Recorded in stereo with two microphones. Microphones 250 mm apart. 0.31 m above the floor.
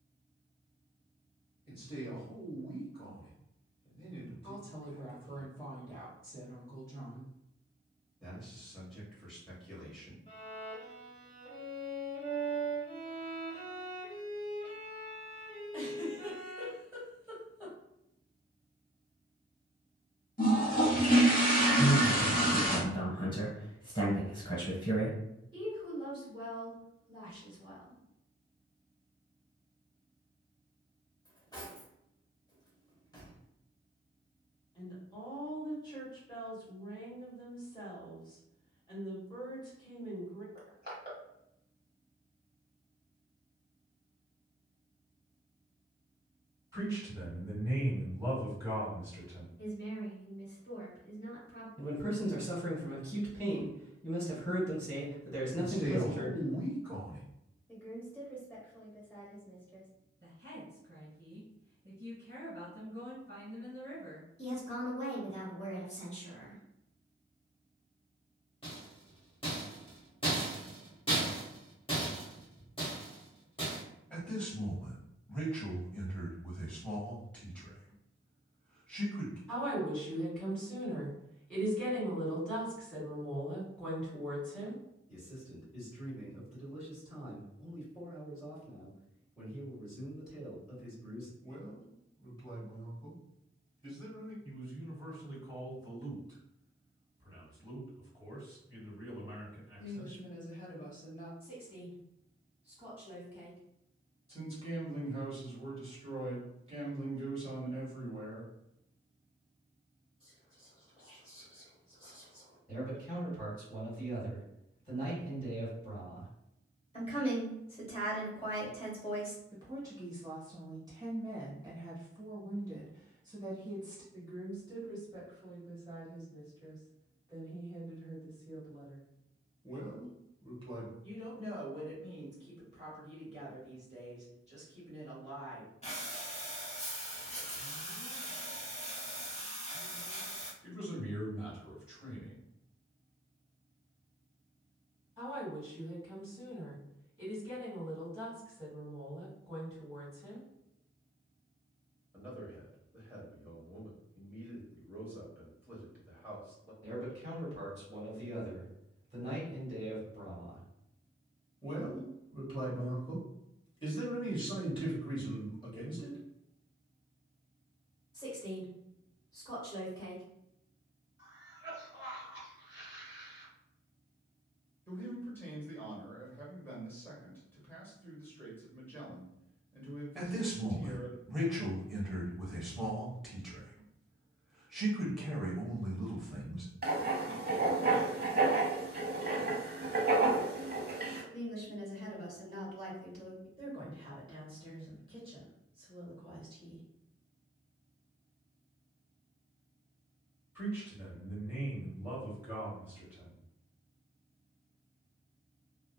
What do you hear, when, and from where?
1.7 s a man speaking: 20° left (ahead or behind), 1.0 m
4.4 s a woman speaking: 15° left (ahead or behind), 1.3 m
8.2 s a man speaking: centre (ahead or behind), 1.1 m
10.3 s a violin: 25° left (ahead or behind), 1.3 m
15.7 s a giggle: 10° right (ahead or behind), 1.6 m
20.4 s a toilet flushing: 35° left (ahead or behind), 0.8 m
21.8 s a man speaking: 20° left (ahead or behind), 1.3 m
25.5 s a woman speaking: 20° right (ahead or behind), 1.3 m
31.2 s cutlery clinking: 15° left (ahead or behind), 0.7 m
34.8 s a woman speaking: 20° left (ahead or behind), 1.0 m
40.5 s crushing: 35° right (ahead or behind), 1.3 m
46.7 s a man speaking: 15° right (ahead or behind), 1.8 m
49.6 s a woman speaking: 45° left (ahead or behind), 1.5 m
51.8 s a man speaking: 15° left (ahead or behind), 1.6 m
55.6 s a man speaking: 10° right (ahead or behind), 1.0 m
57.7 s a woman speaking: 10° left (ahead or behind), 1.0 m
60.2 s a woman speaking: 45° right (ahead or behind), 1.8 m
64.4 s a woman speaking: 25° left (ahead or behind), 0.9 m
68.6 s a rattle: 20° left (ahead or behind), 1.0 m
74.1 s a man speaking: 5° left (ahead or behind), 1.4 m
79.5 s a woman speaking: 5° left (ahead or behind), 1.6 m
85.1 s a man speaking: centre (ahead or behind), 1.5 m
91.4 s a man speaking: 20° left (ahead or behind), 1.7 m
94.4 s a man speaking: 20° right (ahead or behind), 1.8 m
99.8 s a woman speaking: 30° left (ahead or behind), 1.0 m
101.4 s a woman speaking: 10° right (ahead or behind), 1.7 m
104.3 s a man speaking: 25° right (ahead or behind), 1.2 m
110.2 s whispering: 20° left (ahead or behind), 1.1 m
112.7 s a man speaking: 35° left (ahead or behind), 1.7 m
116.9 s a woman speaking: 25° left (ahead or behind), 1.3 m
119.5 s a woman speaking: 15° right (ahead or behind), 1.0 m
124.1 s a woman speaking: 15° right (ahead or behind), 1.5 m
129.6 s a man speaking: 20° right (ahead or behind), 0.9 m
131.0 s a woman speaking: 25° right (ahead or behind), 1.2 m
135.8 s breathing: 25° left (ahead or behind), 0.6 m
140.6 s a man speaking: 5° right (ahead or behind), 1.9 m
145.2 s a woman speaking: 15° right (ahead or behind), 1.9 m
152.1 s a man speaking: 5° right (ahead or behind), 1.0 m
156.8 s a man speaking: 25° right (ahead or behind), 1.2 m
161.6 s a man speaking: 20° left (ahead or behind), 1.2 m
168.1 s a woman speaking: 15° left (ahead or behind), 1.2 m
171.2 s a cough: 15° right (ahead or behind), 2.0 m
174.9 s a man speaking: 10° left (ahead or behind), 0.9 m
180.2 s a man speaking: centre (ahead or behind), 1.0 m
186.8 s writing: 40° right (ahead or behind), 0.6 m
191.3 s a woman speaking: 40° left (ahead or behind), 1.9 m
193.6 s a woman speaking: 20° right (ahead or behind), 1.1 m
200.6 s a man speaking: 10° right (ahead or behind), 1.2 m